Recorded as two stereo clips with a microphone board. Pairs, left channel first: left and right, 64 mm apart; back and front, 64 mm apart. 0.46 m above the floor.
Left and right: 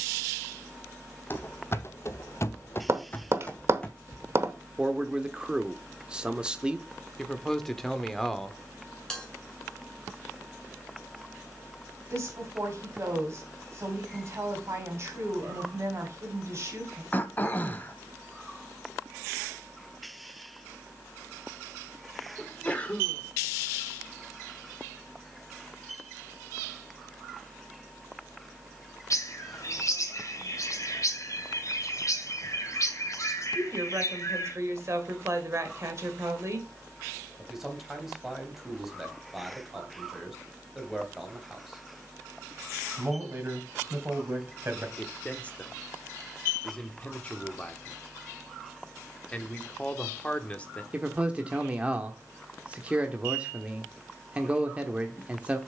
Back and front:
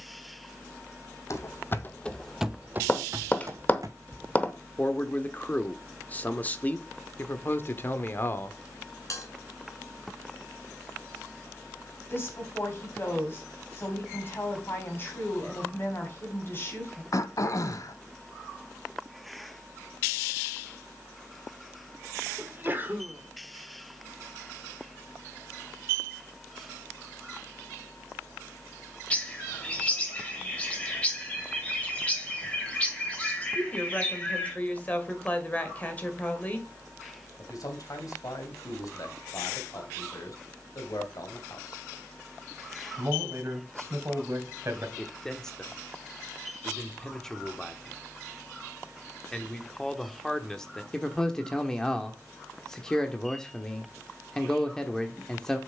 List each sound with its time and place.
1.3 s running footsteps: 145° left, 0.9 m; by 3.9 s 20° left, 1.3 m
2.9 s tapping: 120° right, 0.8 m
4.8 s a man speaking: 150° right, 0.8 m
7.2 s a man speaking: 170° left, 0.9 m
9.1 s a bell: 165° left, 2 m
12.1 s a woman speaking: 130° right, 3.5 m
17.1 s throat clearing: 150° left, 0.7 m
22.4 s a sneeze: 35° left, 1.5 m
29.1 s a bird: 115° left, 2.5 m
33.5 s a woman speaking: 120° right, 2 m
37.4 s a man speaking: 175° right, 2.5 m
43.0 s a man speaking: 40° right, 2 m
45.0 s a man speaking: 115° left, 1.0 m
50.9 s a man speaking: 120° right, 0.9 m